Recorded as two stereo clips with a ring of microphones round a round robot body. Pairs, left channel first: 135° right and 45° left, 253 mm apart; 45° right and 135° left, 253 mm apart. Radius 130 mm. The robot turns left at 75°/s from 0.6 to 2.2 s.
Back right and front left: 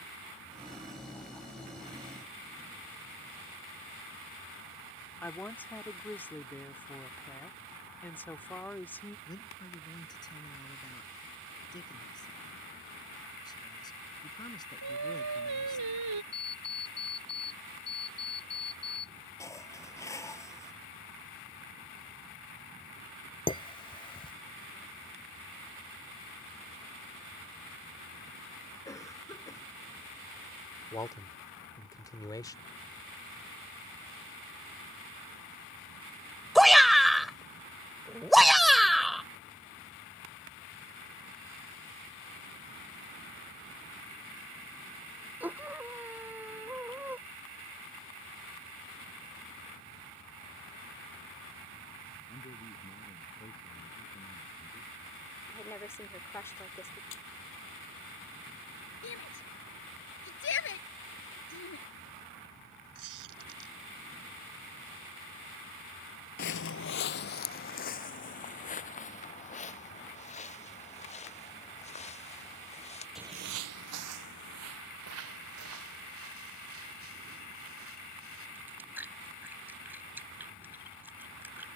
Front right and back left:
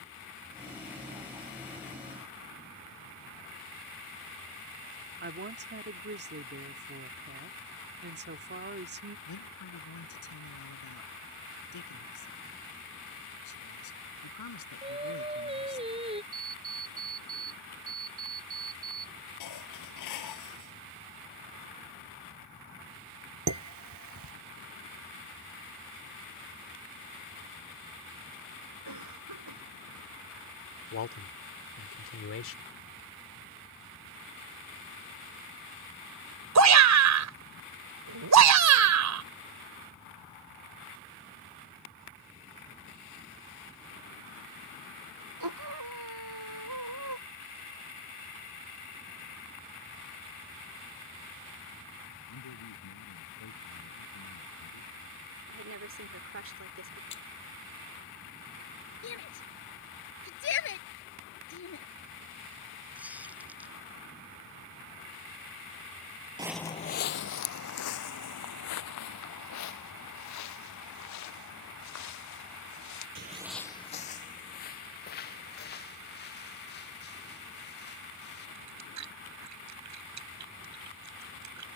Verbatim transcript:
I once had a grizzly bear for a pet, and so far as he... When are you going to tell me all about Dickens? She asked. You promised that you would when I asked. Walton, in continuation. I've never seen her crushed like this before. Damn it! Damn it! Damn it!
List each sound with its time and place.
5.2 s a woman speaking: 145° left
9.3 s a man speaking: 60° right
14.8 s singing: 65° left
16.3 s an alarm clock: 175° left
19.4 s dishes clattering: 55° right
23.5 s dishes clattering: 155° left
28.9 s a cough: 145° left
30.9 s a man speaking: 60° right
36.5 s a shout: 135° left
45.4 s a scream: 130° left
52.3 s a man speaking: 65° right
55.5 s a woman speaking: 145° left
57.1 s a splash: 95° right
59.0 s a shout: 90° right
63.0 s a squeak: 50° left
66.4 s footsteps: 165° right; by 73.0 s 70° right
73.2 s footsteps: 135° left; by 78.5 s 5° left
78.5 s chewing: 130° left